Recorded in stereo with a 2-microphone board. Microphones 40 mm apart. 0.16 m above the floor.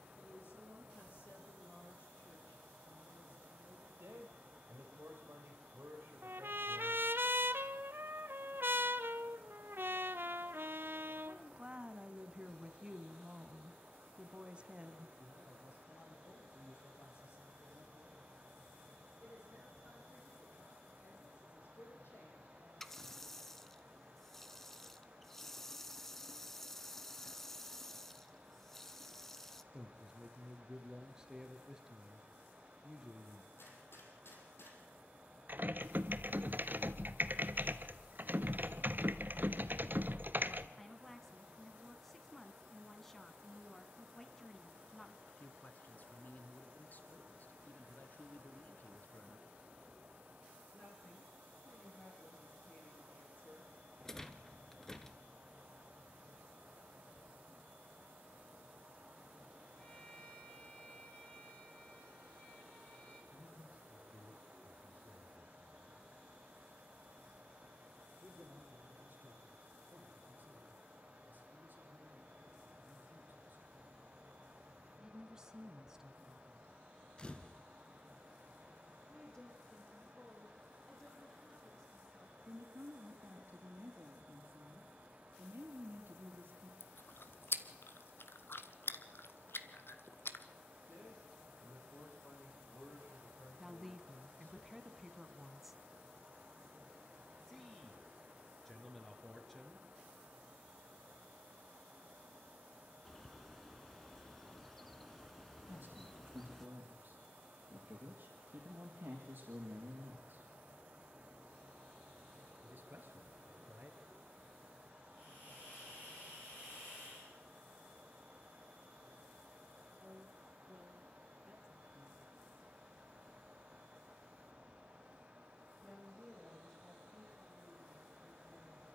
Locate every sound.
0.2 s a woman speaking: 55° left (ahead or behind), 4.5 m
4.0 s a man speaking: 65° right (ahead or behind), 4 m
6.2 s a trumpet: 60° right (ahead or behind), 0.8 m
11.2 s a woman speaking: 25° right (ahead or behind), 1.2 m
15.2 s a man speaking: 75° left (ahead or behind), 6.5 m
19.2 s a woman speaking: 65° left (ahead or behind), 6.5 m
22.8 s a running tap: 10° left (ahead or behind), 0.9 m
29.7 s a man speaking: 15° right (ahead or behind), 2 m
33.6 s a gunshot: 65° left (ahead or behind), 4.5 m
35.5 s typing on a keyboard: 50° right (ahead or behind), 0.7 m
40.8 s a woman speaking: 10° left (ahead or behind), 1.4 m
45.3 s a man speaking: 45° left (ahead or behind), 1.6 m
50.7 s a woman speaking: 40° left (ahead or behind), 8.5 m
54.0 s a rattle: 10° left (ahead or behind), 1.0 m
59.8 s a violin: 25° left (ahead or behind), 2.5 m
63.3 s a man speaking: 40° left (ahead or behind), 4 m
68.1 s a man speaking: 45° right (ahead or behind), 5 m
75.0 s a woman speaking: 15° right (ahead or behind), 1.4 m
77.2 s a camera shutter: 25° left (ahead or behind), 1.2 m
79.1 s a woman speaking: 25° left (ahead or behind), 7 m
82.5 s a woman speaking: 65° right (ahead or behind), 5 m
86.8 s chewing: 60° left (ahead or behind), 0.9 m
90.9 s a man speaking: 50° left (ahead or behind), 6 m
93.6 s a woman speaking: 5° right (ahead or behind), 1.0 m
97.5 s a man speaking: 10° left (ahead or behind), 3 m
103.0 s a bird: 5° left (ahead or behind), 1.1 m
105.7 s a man speaking: 55° right (ahead or behind), 4.5 m
112.6 s a man speaking: 50° right (ahead or behind), 3.5 m
115.1 s a hiss: 45° left (ahead or behind), 10 m
120.0 s a woman speaking: 25° right (ahead or behind), 3.5 m
125.8 s a woman speaking: 10° left (ahead or behind), 6.5 m